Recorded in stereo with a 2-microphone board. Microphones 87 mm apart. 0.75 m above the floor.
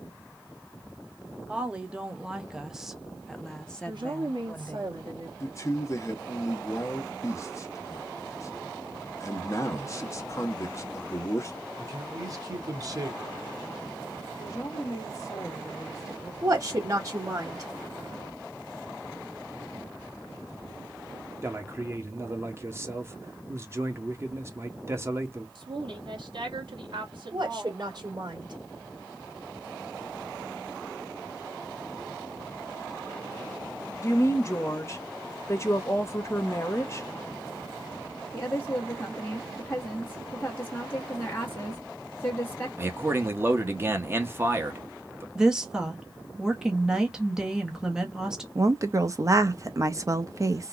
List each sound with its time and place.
1.5 s a woman speaking: 15° right (ahead or behind), 1.2 m; by 4.9 s 20° left (ahead or behind), 0.8 m
3.9 s a woman speaking: 65° right (ahead or behind), 1.6 m
5.4 s a man speaking: 35° left (ahead or behind), 0.9 m
11.8 s a man speaking: 40° right (ahead or behind), 1.3 m
14.4 s a woman speaking: 35° left (ahead or behind), 1.2 m
16.4 s a woman speaking: 40° right (ahead or behind), 1.8 m
21.4 s a man speaking: 30° right (ahead or behind), 1.0 m
25.6 s a woman speaking: 65° right (ahead or behind), 1.8 m
27.3 s a woman speaking: 55° right (ahead or behind), 2.0 m
34.0 s a woman speaking: 30° left (ahead or behind), 0.6 m
38.3 s a woman speaking: 20° left (ahead or behind), 1.1 m
42.8 s a man speaking: 25° right (ahead or behind), 0.9 m
45.4 s a woman speaking: 10° right (ahead or behind), 1.1 m
48.5 s a woman speaking: 40° right (ahead or behind), 0.8 m